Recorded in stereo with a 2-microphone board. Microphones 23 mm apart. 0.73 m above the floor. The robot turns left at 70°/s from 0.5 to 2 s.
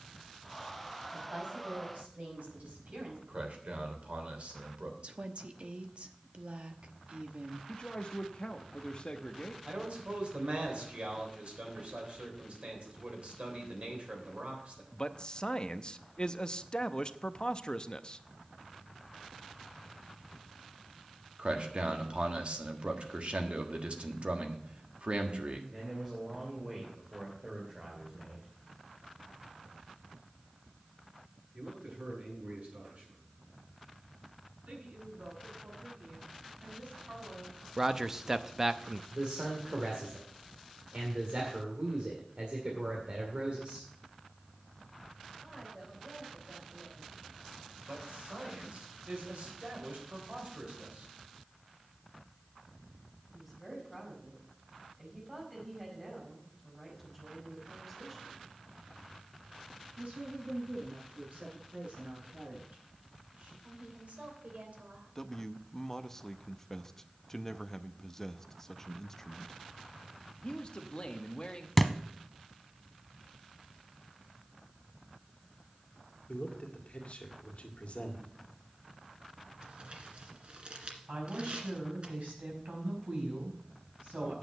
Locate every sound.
1.1 s a woman speaking: 15° right, 5 m; by 3.2 s 75° right, 5 m
3.3 s a man speaking: 65° right (ahead or behind), 2.5 m
5.0 s a woman speaking: 55° right (ahead or behind), 1.1 m
7.7 s a man speaking: 40° left (ahead or behind), 0.8 m
9.7 s a man speaking: 60° right (ahead or behind), 3.5 m
14.9 s a man speaking: 35° left (ahead or behind), 0.6 m
21.4 s a man speaking: 55° right (ahead or behind), 1.5 m
25.7 s a man speaking: 25° right (ahead or behind), 3 m
31.5 s a man speaking: 75° right (ahead or behind), 7.5 m
34.6 s a woman speaking: 80° right, 5 m
37.8 s a man speaking: 20° right (ahead or behind), 0.5 m
39.1 s a man speaking: 50° right (ahead or behind), 2 m
45.4 s a woman speaking: 35° right (ahead or behind), 3.5 m
47.8 s a man speaking: 75° right (ahead or behind), 4 m
53.3 s a woman speaking: 10° right (ahead or behind), 5 m
60.0 s a woman speaking: 85° right, 7.5 m
63.6 s a woman speaking: 75° right (ahead or behind), 3 m
65.2 s a man speaking: 15° left (ahead or behind), 0.6 m
70.4 s a man speaking: 40° left (ahead or behind), 1.2 m
71.8 s a thud: 5° left (ahead or behind), 0.7 m
76.3 s a man speaking: 60° left (ahead or behind), 2 m
79.6 s crumpling: 50° right (ahead or behind), 2.0 m
81.1 s a woman speaking: 80° right, 5 m